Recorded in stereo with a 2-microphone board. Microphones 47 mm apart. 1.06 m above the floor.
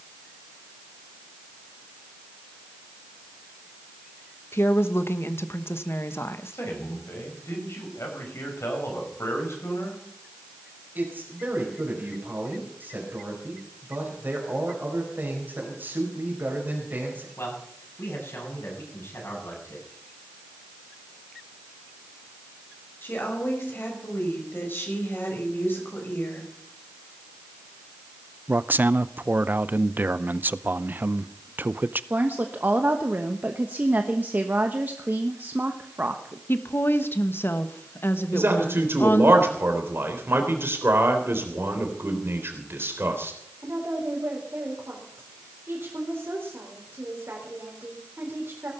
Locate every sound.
4.5 s a woman speaking: 65° left (ahead or behind), 1.2 m
6.5 s a man speaking: 85° left, 6.5 m
10.9 s a man speaking: 50° right (ahead or behind), 4.5 m
17.4 s a man speaking: 65° left (ahead or behind), 8 m
23.0 s a woman speaking: 50° left (ahead or behind), 6 m
28.5 s a man speaking: 45° right (ahead or behind), 0.6 m
32.1 s a woman speaking: 40° right (ahead or behind), 1.2 m
36.5 s a woman speaking: 55° left (ahead or behind), 1.3 m
38.3 s a man speaking: 60° right (ahead or behind), 3.5 m
43.6 s a woman speaking: 55° right (ahead or behind), 4 m